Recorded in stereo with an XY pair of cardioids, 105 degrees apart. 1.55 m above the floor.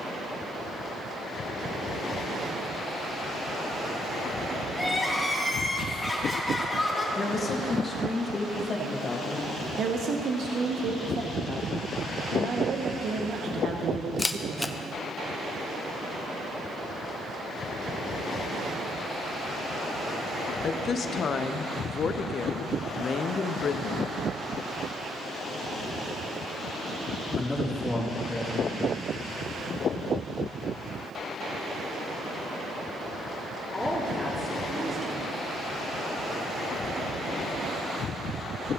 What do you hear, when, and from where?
4.7 s crying: 10° left, 1.8 m
7.2 s a woman speaking: 35° left, 1.5 m
9.8 s a woman speaking: 60° right, 0.8 m
14.2 s a camera shutter: 15° left, 0.6 m
20.6 s a woman speaking: 50° left, 0.7 m
27.4 s a man speaking: 10° left, 3 m
33.7 s a woman speaking: straight ahead, 3 m